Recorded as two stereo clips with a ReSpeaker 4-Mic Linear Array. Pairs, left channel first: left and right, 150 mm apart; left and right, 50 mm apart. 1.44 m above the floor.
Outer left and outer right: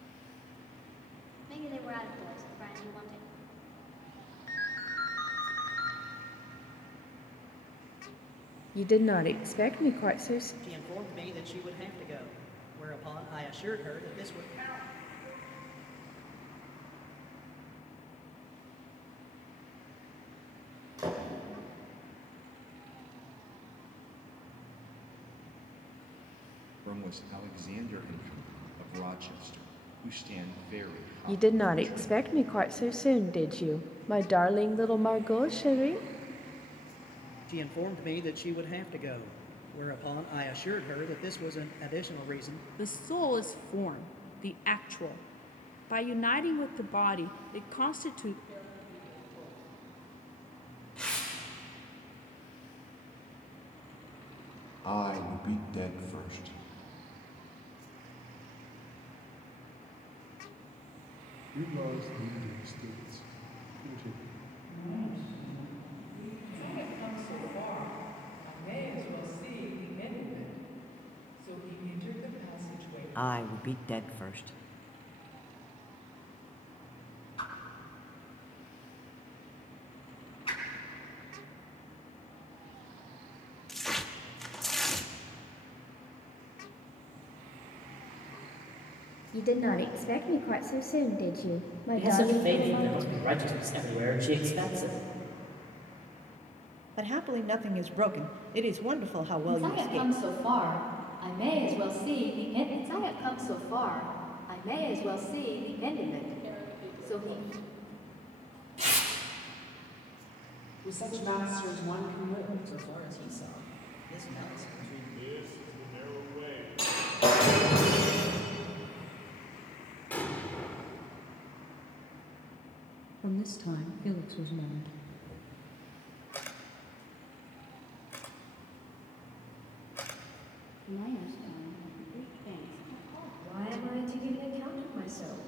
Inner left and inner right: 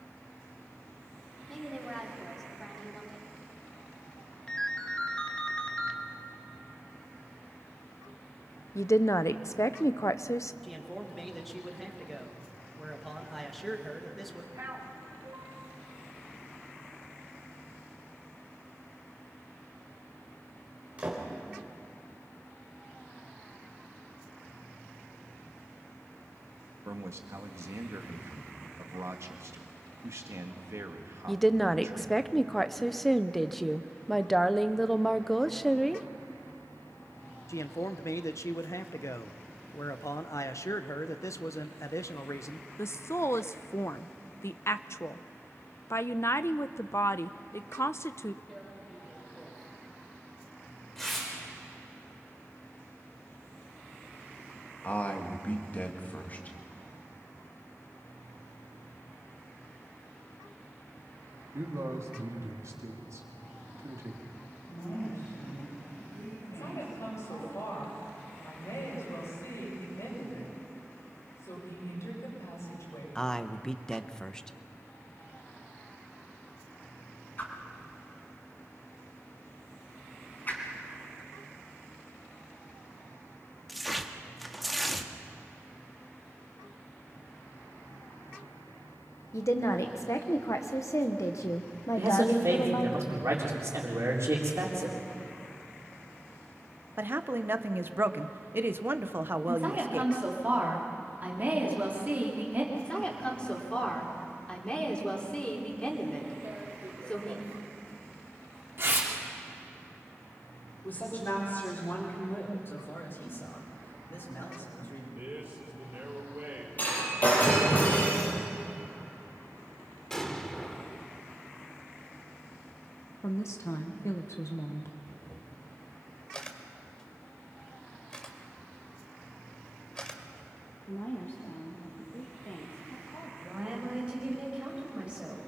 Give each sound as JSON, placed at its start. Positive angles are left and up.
{"t": 1.5, "sound": "a woman speaking", "side_deg": 5, "distance_m": 3.5}
{"t": 4.5, "sound": "a ringtone", "side_deg": 20, "distance_m": 1.6}
{"t": 8.8, "sound": "a woman speaking", "side_deg": 80, "distance_m": 0.6}
{"t": 10.6, "sound": "a man speaking", "side_deg": 0, "distance_m": 2.0}
{"t": 14.6, "sound": "a man speaking", "side_deg": -60, "distance_m": 3.5}
{"t": 21.0, "sound": "a door slam", "side_deg": -25, "distance_m": 4.5}
{"t": 26.9, "sound": "a man speaking", "side_deg": -70, "distance_m": 1.8}
{"t": 31.3, "sound": "a woman speaking", "side_deg": 5, "distance_m": 0.8}
{"t": 37.5, "sound": "a man speaking", "side_deg": 80, "distance_m": 0.8}
{"t": 42.8, "sound": "a woman speaking", "side_deg": 65, "distance_m": 0.6}
{"t": 48.5, "sound": "tearing paper", "side_deg": 5, "distance_m": 6.5}
{"t": 54.8, "sound": "a man speaking", "side_deg": 35, "distance_m": 2.0}
{"t": 61.5, "sound": "a man speaking", "side_deg": -75, "distance_m": 2.5}
{"t": 64.7, "sound": "a woman speaking", "side_deg": 85, "distance_m": 9.5}
{"t": 66.4, "sound": "a woman speaking", "side_deg": 75, "distance_m": 8.0}
{"t": 73.2, "sound": "a man speaking", "side_deg": 10, "distance_m": 0.9}
{"t": 77.4, "sound": "a whoosh", "side_deg": 35, "distance_m": 3.5}
{"t": 83.7, "sound": "tearing paper", "side_deg": 0, "distance_m": 1.3}
{"t": 89.3, "sound": "a woman speaking", "side_deg": 80, "distance_m": 1.1}
{"t": 92.0, "sound": "a man speaking", "side_deg": -70, "distance_m": 4.0}
{"t": 97.0, "sound": "a woman speaking", "side_deg": -50, "distance_m": 0.9}
{"t": 99.5, "sound": "a woman speaking", "side_deg": -35, "distance_m": 3.5}
{"t": 102.7, "sound": "a woman speaking", "side_deg": 20, "distance_m": 3.5}
{"t": 106.4, "sound": "tearing paper", "side_deg": -50, "distance_m": 3.5}
{"t": 110.8, "sound": "a woman speaking", "side_deg": 50, "distance_m": 4.0}
{"t": 112.7, "sound": "a man speaking", "side_deg": 50, "distance_m": 4.5}
{"t": 115.2, "sound": "a man speaking", "side_deg": -40, "distance_m": 6.5}
{"t": 116.8, "sound": "breaking glass", "side_deg": 40, "distance_m": 9.0}
{"t": 120.1, "sound": "an explosion", "side_deg": 10, "distance_m": 1.5}
{"t": 123.2, "sound": "a woman speaking", "side_deg": 65, "distance_m": 1.3}
{"t": 125.1, "sound": "a camera shutter", "side_deg": 15, "distance_m": 1.9}
{"t": 130.9, "sound": "a woman speaking", "side_deg": 55, "distance_m": 1.8}
{"t": 133.4, "sound": "a woman speaking", "side_deg": -20, "distance_m": 6.0}